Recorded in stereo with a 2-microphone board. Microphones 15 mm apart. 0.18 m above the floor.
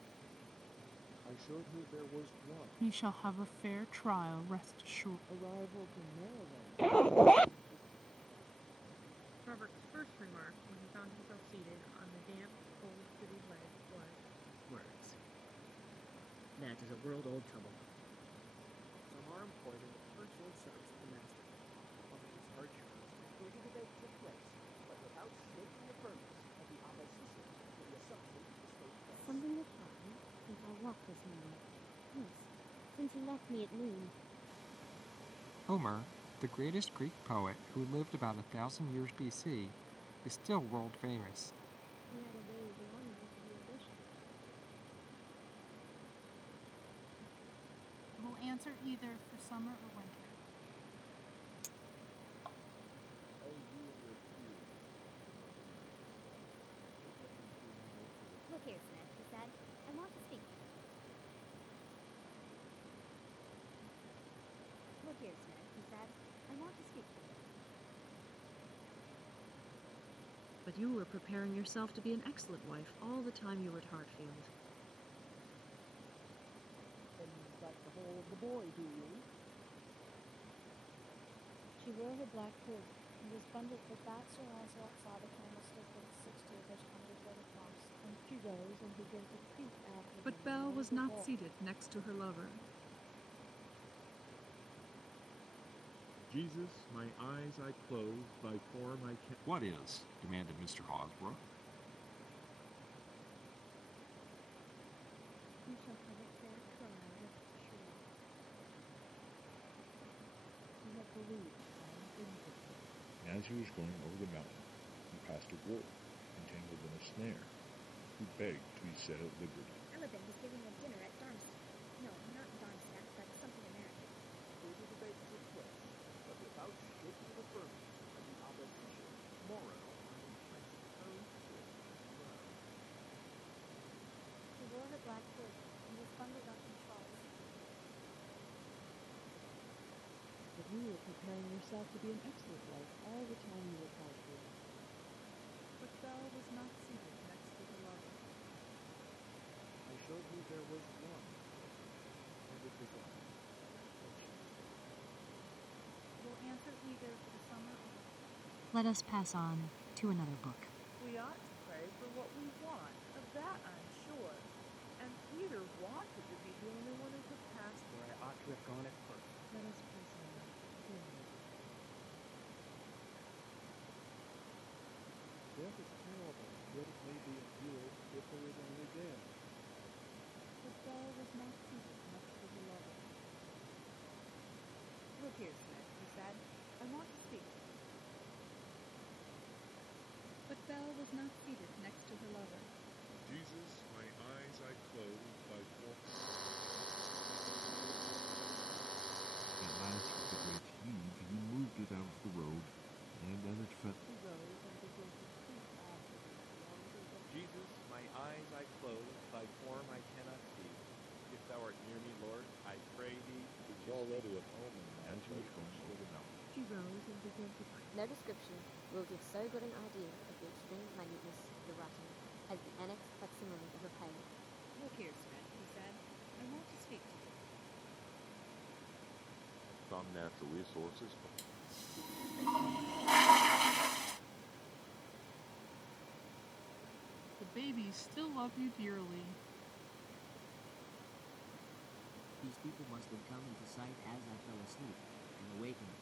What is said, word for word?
I showed her there was one. You shall have a fair trial, rest assured. Arrival to Maryland. Robert's first remark when he found himself seated on the damp, cold city ledge was, words. That is a world-old trouble. From our employment, virtual service to the master. One of his archers concluded the debate took place, but without stating the purpose of the opposition to the assumption of the state place. Something has happened since I walked this morning. Yes, since you left me at noon. Homer, the greatest Greek poet who lived about a thousand years B C, is still world famous. He had a very long ambition. We'll answer either for summer or winter. Look here, Smith, he said. I want to speak to you. Look here, Smith, he said. I want to speak to you. But you were preparing yourself to be an excellent wife all the time you were at Hartfield. Then you've got the whole of the boy, do you? She wore her black hood and was bundled with that Sir Lancelot saw the candlestick with the six tapers come before the cross, and she rose and began to creep after. But Belle was not seated next to her lover. Jesus, my eyes I close, by form I can... What is? Demanded Mister Hosbrook. You shall have a fair trial, rest assured. You have believed I am innocent. As he was going over the mountain, he passed a wolf, entangled in a snare, who begged to be set at liberty. Alabin was giving a dinner at Darmstadt. No, not Darmstadt, but something American. Through the debate took place, but without shaking the firm of the opposition, Morrow on French own sword as well. She wore her black hood and was bundled up in shawls. But you were preparing yourself to be an excellent wife all the time you were Hartfield. But Belle was not seated next to the lover. I showed you there was one, and it was one. We'll answer either for the summer or... Let us pass on to another book. We ought to pray for what we want, of that I'm sure. And Peter wanted to be the only one who could pass where I ought to have gone at first. Let us pass on to another book. Death is terrible, yet it may be endured if there is only death. But Belle was not seated next to the lover. Look here, Smith, he said. I want to speak. But Belle was not seated next to her lover. Jesus, my eyes I close by form. At last, with a great heave, he moved it out of the road, and as it fell... He rose and began to creep after it. Jesus, my eyes I close, thy form I cannot see. If thou art near me, Lord, I pray thee. He's already at home and as he was going over the mountain. She rose and began to creep. No description will give so good an idea of the extreme minuteness of the writing as the annexed facsimile of a page. Look here, Smith, he said. I want to speak to you. Some natural resources. The babies still love you dearly. These people must have come into sight as I fell asleep and awakened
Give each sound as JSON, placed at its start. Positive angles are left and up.
{"t": 1.2, "sound": "a man speaking", "side_deg": -30}
{"t": 2.8, "sound": "a woman speaking", "side_deg": -5}
{"t": 5.3, "sound": "a woman speaking", "side_deg": 25}
{"t": 6.8, "sound": "a zipper", "side_deg": 75}
{"t": 9.5, "sound": "a woman speaking", "side_deg": -40}
{"t": 14.7, "sound": "a man speaking", "side_deg": 50}
{"t": 19.1, "sound": "a man speaking", "side_deg": 0}
{"t": 23.4, "sound": "a man speaking", "side_deg": -40}
{"t": 29.1, "sound": "a woman speaking", "side_deg": 60}
{"t": 35.7, "sound": "a man speaking", "side_deg": -5}
{"t": 42.1, "sound": "a woman speaking", "side_deg": -35}
{"t": 48.2, "sound": "a woman speaking", "side_deg": 25}
{"t": 51.6, "sound": "a clink", "side_deg": 10}
{"t": 53.4, "sound": "a man speaking", "side_deg": -55}
{"t": 58.5, "sound": "a woman speaking", "side_deg": -5}
{"t": 65.0, "sound": "a woman speaking", "side_deg": -50}
{"t": 70.7, "sound": "a woman speaking", "side_deg": 50}
{"t": 77.2, "sound": "a woman speaking", "side_deg": -60}
{"t": 81.8, "sound": "a woman speaking", "side_deg": 75}
{"t": 83.9, "sound": "a woman speaking", "side_deg": 5}
{"t": 88.3, "sound": "a woman speaking", "side_deg": 45}
{"t": 90.2, "sound": "a woman speaking", "side_deg": -35}
{"t": 96.3, "sound": "a man speaking", "side_deg": 45}
{"t": 99.5, "sound": "a man speaking", "side_deg": 20}
{"t": 105.7, "sound": "a woman speaking", "side_deg": 60}
{"t": 110.8, "sound": "a woman speaking", "side_deg": -75}
{"t": 113.2, "sound": "a man speaking", "side_deg": -70}
{"t": 119.9, "sound": "a woman speaking", "side_deg": -65}
{"t": 124.6, "sound": "a man speaking", "side_deg": -75}
{"t": 129.4, "sound": "a man speaking", "side_deg": -70}
{"t": 134.5, "sound": "a woman speaking", "side_deg": -15}
{"t": 140.6, "sound": "a woman speaking", "side_deg": -50}
{"t": 145.8, "sound": "a woman speaking", "side_deg": 25}
{"t": 149.8, "sound": "a man speaking", "side_deg": -75}
{"t": 156.2, "sound": "a woman speaking", "side_deg": -80}
{"t": 158.7, "sound": "a woman speaking", "side_deg": 35}
{"t": 161.0, "sound": "a woman speaking", "side_deg": -20}
{"t": 167.9, "sound": "a man speaking", "side_deg": -75}
{"t": 169.5, "sound": "a woman speaking", "side_deg": 50}
{"t": 175.5, "sound": "a man speaking", "side_deg": -5}
{"t": 180.6, "sound": "a woman speaking", "side_deg": -30}
{"t": 185.2, "sound": "a woman speaking", "side_deg": -75}
{"t": 190.5, "sound": "a woman speaking", "side_deg": -70}
{"t": 193.3, "sound": "a man speaking", "side_deg": -50}
{"t": 196.1, "sound": "a drill", "side_deg": -60}
{"t": 199.6, "sound": "a man speaking", "side_deg": 35}
{"t": 204.0, "sound": "a woman speaking", "side_deg": 15}
{"t": 207.3, "sound": "a man speaking", "side_deg": -85}
{"t": 213.7, "sound": "a man speaking", "side_deg": 45}
{"t": 215.0, "sound": "a man speaking", "side_deg": -75}
{"t": 216.5, "sound": "a woman speaking", "side_deg": 50}
{"t": 217.9, "sound": "a woman speaking", "side_deg": 15}
{"t": 224.8, "sound": "a woman speaking", "side_deg": -45}
{"t": 229.9, "sound": "a man speaking", "side_deg": -75}
{"t": 231.4, "sound": "a toilet flushing", "side_deg": 20}
{"t": 237.4, "sound": "a woman speaking", "side_deg": -20}
{"t": 242.4, "sound": "a man speaking", "side_deg": -35}